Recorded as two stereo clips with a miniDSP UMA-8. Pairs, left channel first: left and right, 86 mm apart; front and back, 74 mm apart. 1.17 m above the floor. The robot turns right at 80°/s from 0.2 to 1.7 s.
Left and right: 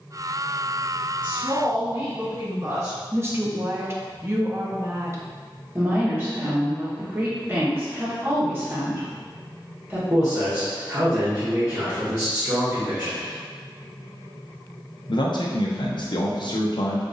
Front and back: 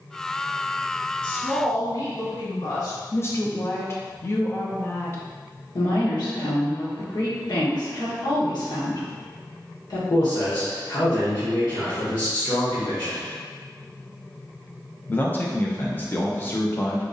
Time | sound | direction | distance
1.2 | a woman speaking | 75° right | 1.7 m
3.1 | a woman speaking | 45° right | 0.7 m
5.8 | a woman speaking | 25° right | 1.3 m
10.1 | a man speaking | 30° right | 1.2 m
15.1 | a man speaking | 65° left | 0.6 m